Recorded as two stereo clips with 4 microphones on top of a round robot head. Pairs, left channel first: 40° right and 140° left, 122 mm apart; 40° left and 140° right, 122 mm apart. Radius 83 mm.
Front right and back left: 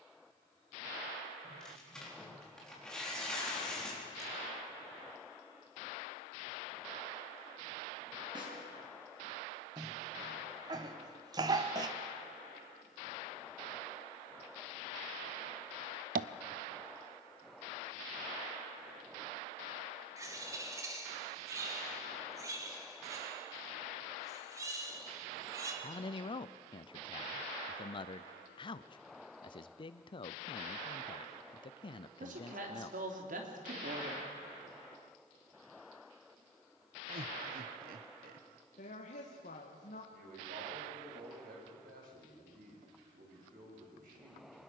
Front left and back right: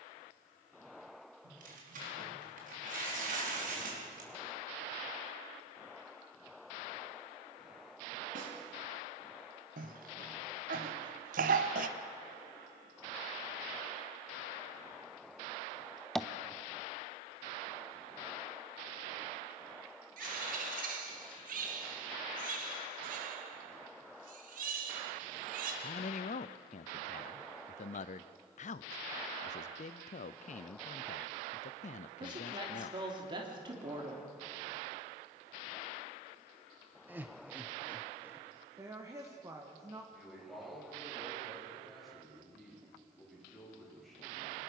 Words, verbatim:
Haven't any rope, answered Teddy, with a muttered ouch as his big toe came in contact with the can of condensed Pussycat milk. Skull's death to order. They are his flowers, not... Nearly all of the water that we capture, we believe, will be filled with the children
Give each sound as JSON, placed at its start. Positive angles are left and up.
{"t": 1.4, "sound": "tearing paper", "azimuth_deg": -125, "distance_m": 4.5}
{"t": 8.3, "sound": "a snare drum", "azimuth_deg": -165, "distance_m": 5.0}
{"t": 9.8, "sound": "a cough", "azimuth_deg": -160, "distance_m": 1.3}
{"t": 16.1, "sound": "tapping", "azimuth_deg": 130, "distance_m": 0.6}
{"t": 20.2, "sound": "a bird", "azimuth_deg": -155, "distance_m": 2.0}
{"t": 25.8, "sound": "a man speaking", "azimuth_deg": 10, "distance_m": 0.5}
{"t": 32.2, "sound": "a woman speaking", "azimuth_deg": 165, "distance_m": 3.0}
{"t": 37.1, "sound": "laughter", "azimuth_deg": 145, "distance_m": 1.1}
{"t": 38.8, "sound": "a woman speaking", "azimuth_deg": -70, "distance_m": 2.0}
{"t": 40.1, "sound": "a man speaking", "azimuth_deg": 130, "distance_m": 8.0}